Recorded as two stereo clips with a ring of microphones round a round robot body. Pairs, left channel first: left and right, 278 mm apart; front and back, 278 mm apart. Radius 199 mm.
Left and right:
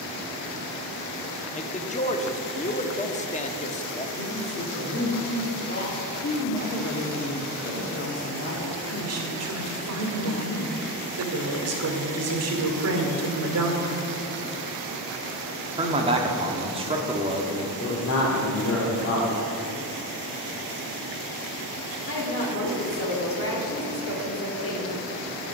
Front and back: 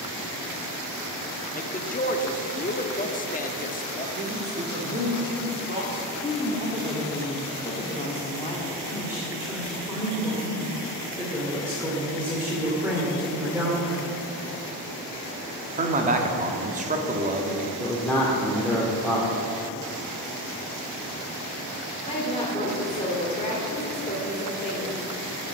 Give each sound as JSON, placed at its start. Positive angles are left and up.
{"t": 1.5, "sound": "a man speaking", "azimuth_deg": 40, "distance_m": 1.0}
{"t": 4.2, "sound": "a man speaking", "azimuth_deg": 135, "distance_m": 1.8}
{"t": 6.2, "sound": "a woman speaking", "azimuth_deg": 65, "distance_m": 1.7}
{"t": 8.9, "sound": "a woman speaking", "azimuth_deg": -95, "distance_m": 2.0}
{"t": 15.8, "sound": "a man speaking", "azimuth_deg": -145, "distance_m": 0.8}
{"t": 17.8, "sound": "a man speaking", "azimuth_deg": 85, "distance_m": 1.9}
{"t": 22.1, "sound": "a woman speaking", "azimuth_deg": 65, "distance_m": 2.0}